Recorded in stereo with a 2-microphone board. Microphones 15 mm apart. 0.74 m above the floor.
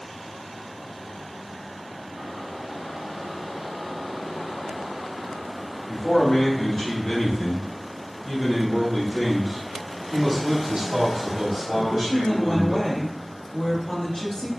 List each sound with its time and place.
5.9 s a man speaking: 50° left (ahead or behind), 1.6 m; by 12.8 s 55° right (ahead or behind), 2.5 m
11.8 s a woman speaking: 55° left (ahead or behind), 1.1 m